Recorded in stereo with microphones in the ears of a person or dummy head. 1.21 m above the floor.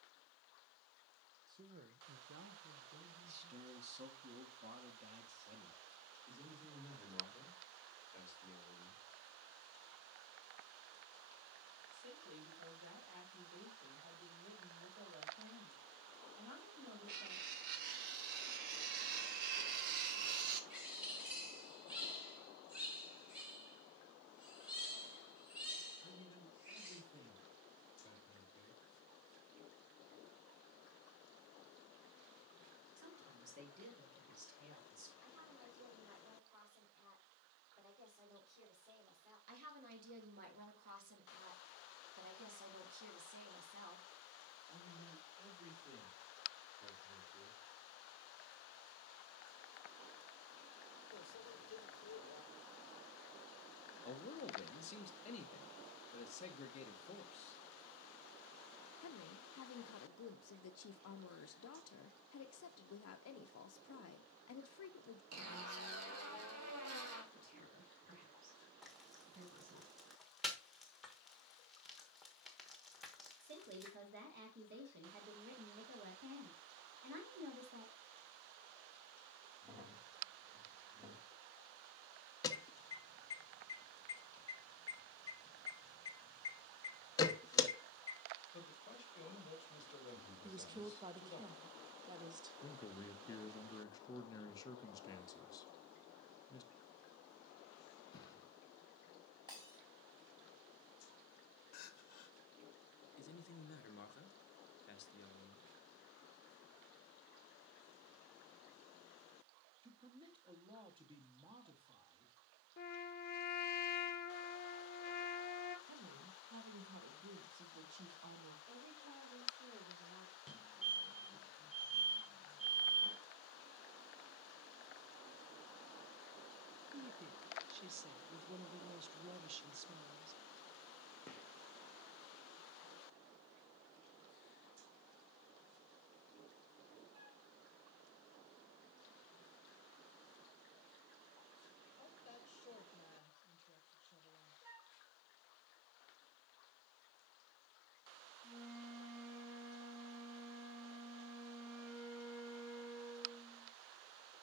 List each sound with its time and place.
1.5 s a man speaking: 20° right (ahead or behind), 0.7 m; by 3.7 s 45° right (ahead or behind), 1.7 m
3.2 s a man speaking: 40° right (ahead or behind), 1.6 m
6.3 s a man speaking: 10° left (ahead or behind), 3 m
11.9 s a woman speaking: 75° right (ahead or behind), 5 m
17.1 s cutlery clinking: 55° right (ahead or behind), 0.8 m
20.7 s a bird: 5° right (ahead or behind), 1.9 m
26.0 s a man speaking: 20° left (ahead or behind), 1.9 m
33.0 s a woman speaking: 45° right (ahead or behind), 4 m
35.2 s a woman speaking: 25° right (ahead or behind), 4 m
39.5 s a woman speaking: 45° right (ahead or behind), 2.5 m
44.7 s a man speaking: 25° right (ahead or behind), 3 m
51.1 s a microwave: 85° left, 0.7 m
54.0 s a man speaking: 35° left (ahead or behind), 0.7 m
59.0 s a woman speaking: 75° left (ahead or behind), 0.6 m
65.3 s a zipper: 80° right, 3 m
67.3 s a woman speaking: 75° right (ahead or behind), 5 m
68.8 s frying: centre (ahead or behind), 1.2 m
73.4 s a woman speaking: 60° right (ahead or behind), 2 m
79.6 s a crack: 15° right (ahead or behind), 3 m
82.4 s an alarm: 20° left (ahead or behind), 0.9 m
88.5 s a man speaking: 35° left (ahead or behind), 1.9 m
90.4 s a woman speaking: 20° right (ahead or behind), 0.6 m
92.6 s a man speaking: 15° left (ahead or behind), 0.5 m
98.1 s a thud: 20° left (ahead or behind), 2.5 m
99.5 s breaking glass: 25° right (ahead or behind), 2 m
101.7 s crying: 45° left (ahead or behind), 1.2 m
103.2 s a man speaking: 50° left (ahead or behind), 0.8 m
109.8 s a man speaking: 25° right (ahead or behind), 1.4 m
112.8 s a trumpet: 50° left (ahead or behind), 0.7 m
115.9 s a woman speaking: 70° right (ahead or behind), 1.1 m
118.7 s a woman speaking: 85° right, 3 m
120.5 s a fire alarm: 5° right (ahead or behind), 1.7 m
126.9 s a woman speaking: 35° right (ahead or behind), 0.5 m
131.3 s a gunshot: 10° left (ahead or behind), 1.0 m
137.1 s a flute: 70° right (ahead or behind), 2 m
142.0 s a woman speaking: 35° left (ahead or behind), 0.9 m
144.6 s a flute: 15° right (ahead or behind), 0.7 m
148.4 s a flute: 30° right (ahead or behind), 5 m